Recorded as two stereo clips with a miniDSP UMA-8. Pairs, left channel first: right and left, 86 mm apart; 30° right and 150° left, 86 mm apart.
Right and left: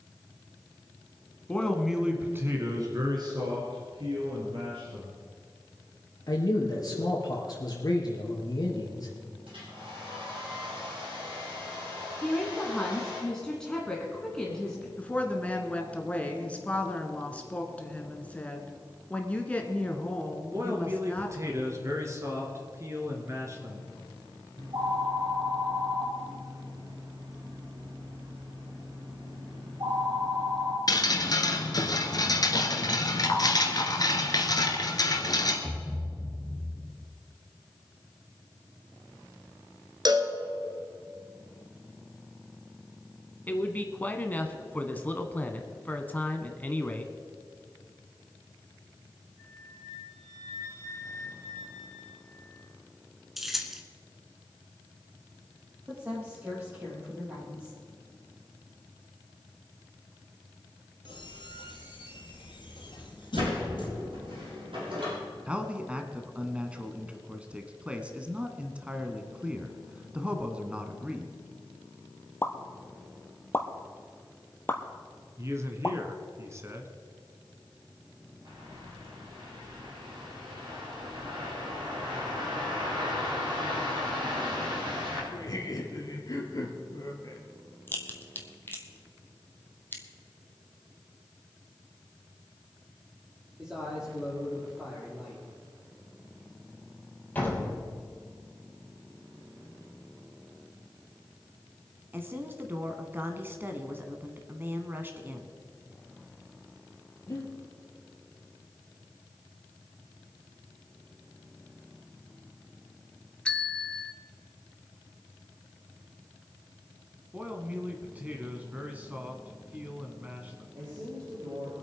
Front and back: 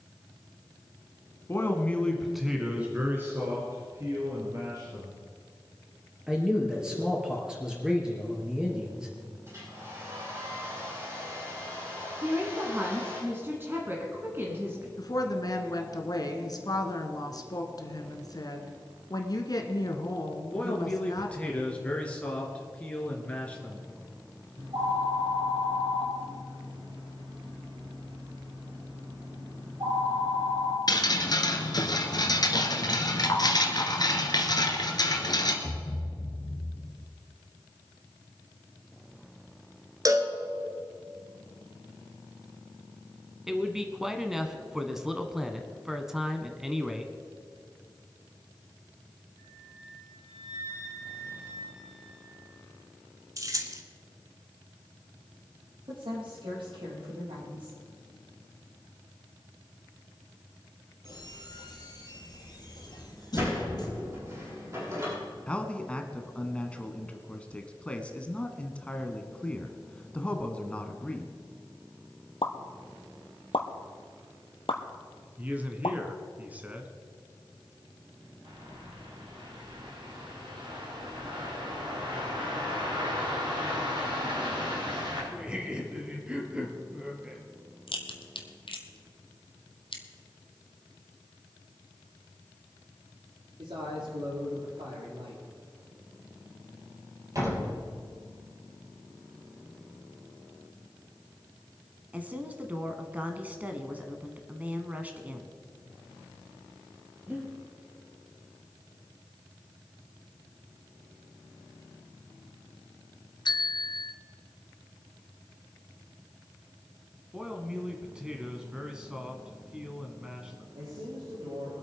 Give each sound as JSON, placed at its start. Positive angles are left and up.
{"t": 1.5, "sound": "a man speaking", "azimuth_deg": -30, "distance_m": 1.8}
{"t": 6.3, "sound": "a man speaking", "azimuth_deg": -130, "distance_m": 3.5}
{"t": 9.4, "sound": "a hair dryer", "azimuth_deg": 95, "distance_m": 6.5}
{"t": 12.2, "sound": "a woman speaking", "azimuth_deg": -165, "distance_m": 1.8}
{"t": 15.0, "sound": "a woman speaking", "azimuth_deg": -20, "distance_m": 1.6}
{"t": 20.5, "sound": "a man speaking", "azimuth_deg": 45, "distance_m": 2.5}
{"t": 24.6, "sound": "a phone ringing", "azimuth_deg": 125, "distance_m": 2.5}
{"t": 30.9, "sound": "dripping", "azimuth_deg": -55, "distance_m": 1.4}
{"t": 35.6, "sound": "a thud", "azimuth_deg": 5, "distance_m": 1.5}
{"t": 40.0, "sound": "a cowbell", "azimuth_deg": 110, "distance_m": 1.3}
{"t": 43.5, "sound": "a man speaking", "azimuth_deg": -130, "distance_m": 1.1}
{"t": 49.4, "sound": "a flute", "azimuth_deg": 135, "distance_m": 5.5}
{"t": 53.4, "sound": "keys jangling", "azimuth_deg": 175, "distance_m": 1.1}
{"t": 55.9, "sound": "a woman speaking", "azimuth_deg": 160, "distance_m": 6.5}
{"t": 61.0, "sound": "a squeak", "azimuth_deg": -65, "distance_m": 2.5}
{"t": 63.4, "sound": "a sliding door", "azimuth_deg": 100, "distance_m": 6.5}
{"t": 65.5, "sound": "a man speaking", "azimuth_deg": 30, "distance_m": 1.3}
{"t": 72.4, "sound": "a pop", "azimuth_deg": -25, "distance_m": 1.1}
{"t": 75.4, "sound": "a man speaking", "azimuth_deg": 95, "distance_m": 1.4}
{"t": 78.5, "sound": "a bird", "azimuth_deg": 125, "distance_m": 6.5}
{"t": 85.3, "sound": "laughter", "azimuth_deg": -130, "distance_m": 2.5}
{"t": 87.9, "sound": "a crack", "azimuth_deg": -25, "distance_m": 1.4}
{"t": 93.6, "sound": "a man speaking", "azimuth_deg": 170, "distance_m": 5.5}
{"t": 97.3, "sound": "a door slam", "azimuth_deg": -160, "distance_m": 4.0}
{"t": 102.1, "sound": "a woman speaking", "azimuth_deg": 105, "distance_m": 1.3}
{"t": 107.3, "sound": "breathing", "azimuth_deg": -140, "distance_m": 4.0}
{"t": 113.5, "sound": "a bell", "azimuth_deg": -10, "distance_m": 1.0}
{"t": 117.3, "sound": "a man speaking", "azimuth_deg": 95, "distance_m": 1.6}
{"t": 120.8, "sound": "a woman speaking", "azimuth_deg": 140, "distance_m": 5.0}